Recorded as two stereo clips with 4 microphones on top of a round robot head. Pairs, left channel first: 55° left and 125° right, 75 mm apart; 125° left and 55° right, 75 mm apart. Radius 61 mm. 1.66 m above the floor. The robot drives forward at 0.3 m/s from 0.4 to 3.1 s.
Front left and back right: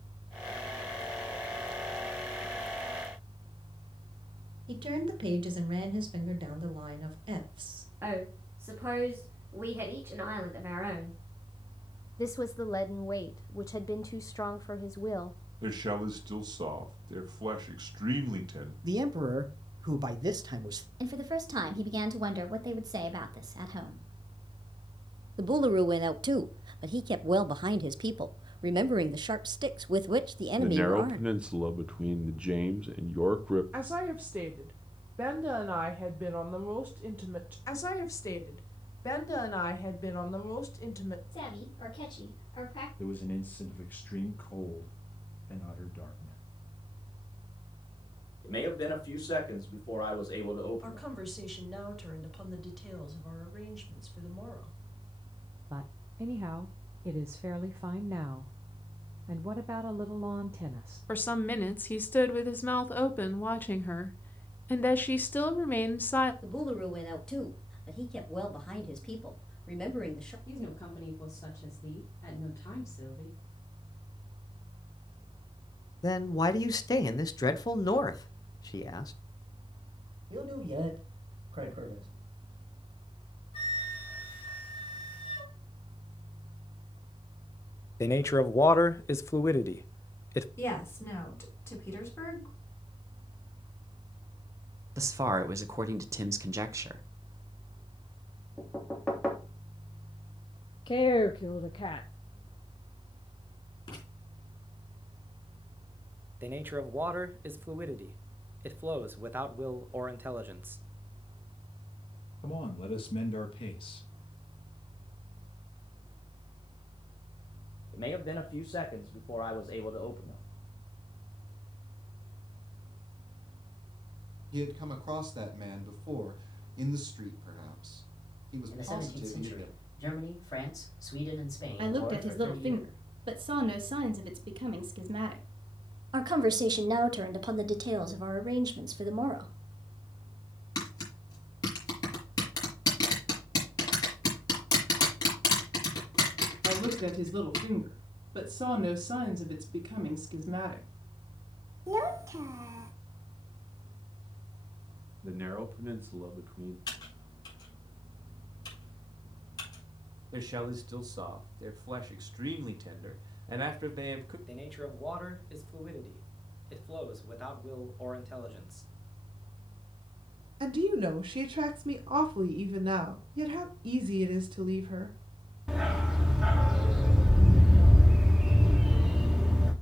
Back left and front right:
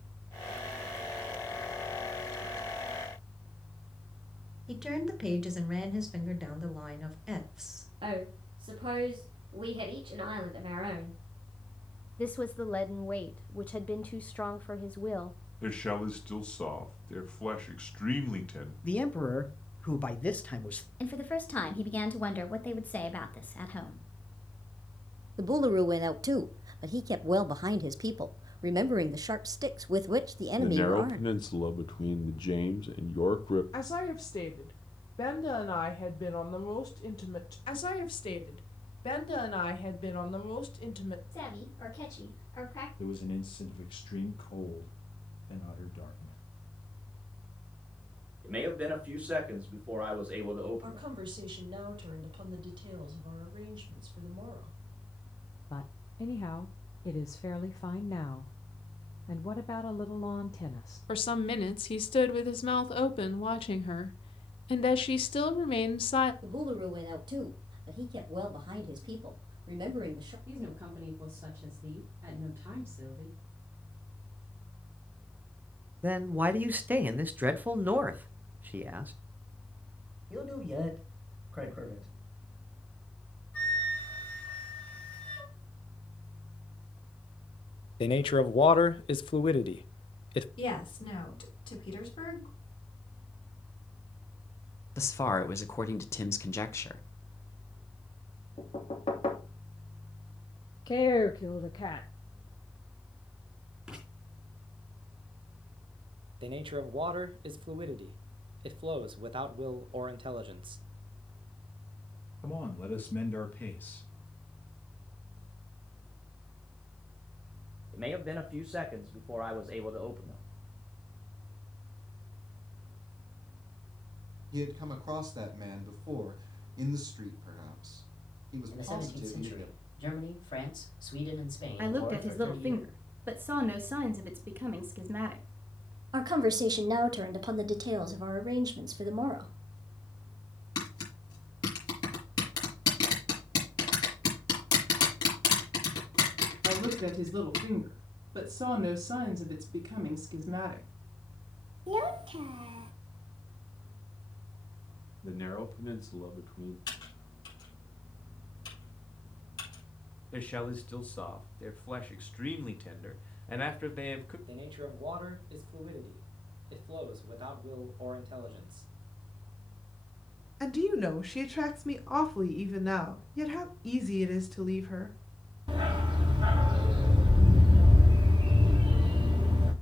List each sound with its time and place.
4.7 s a woman speaking: 140° right, 2.0 m
8.0 s a woman speaking: 65° right, 2.0 m
12.2 s a woman speaking: 65° left, 0.6 m
15.6 s a man speaking: 160° right, 1.6 m
18.8 s a man speaking: 160° right, 1.0 m
21.0 s a woman speaking: 165° right, 1.6 m
25.4 s a woman speaking: 95° right, 0.6 m
30.6 s a man speaking: 160° left, 0.7 m
33.7 s a woman speaking: 165° left, 0.8 m
37.7 s a woman speaking: 105° left, 1.4 m
41.3 s a woman speaking: 80° left, 3.5 m
43.0 s a man speaking: 120° left, 1.0 m
48.4 s a man speaking: 20° left, 4 m
50.8 s a woman speaking: 35° right, 3.5 m
55.7 s a woman speaking: 175° left, 0.6 m
61.1 s a woman speaking: 125° left, 0.8 m
66.4 s a woman speaking: 25° right, 2.5 m
70.5 s a woman speaking: 5° left, 3 m
76.0 s a man speaking: 15° left, 1.0 m
80.3 s a man speaking: 140° right, 2 m
83.5 s a flute: 50° left, 2.5 m
88.0 s a man speaking: 110° left, 0.6 m
90.6 s a woman speaking: 115° left, 3.5 m
95.0 s a man speaking: straight behind, 0.9 m
98.6 s knocking: 135° left, 3 m
100.9 s a woman speaking: 85° left, 0.5 m
103.9 s writing: 25° left, 4.5 m
106.4 s a man speaking: 60° right, 0.9 m
112.4 s a man speaking: 55° left, 2 m
117.9 s a man speaking: 25° left, 1.1 m
124.5 s a man speaking: 95° right, 2 m
128.7 s a man speaking: 100° left, 5 m
131.8 s a woman speaking: 120° right, 1.6 m
136.1 s a woman speaking: 90° right, 1.3 m
140.8 s tapping: 95° left, 5.5 m
146.6 s a woman speaking: 90° right, 2.5 m
151.9 s a child speaking: 75° right, 0.7 m
155.2 s a man speaking: 170° left, 1.9 m
156.9 s typing on a keyboard: 90° left, 5 m
160.3 s a man speaking: 165° right, 1.7 m
164.5 s a man speaking: 35° right, 2.5 m
170.6 s a woman speaking: 145° right, 1.1 m
175.7 s a dog barking: 40° right, 1.3 m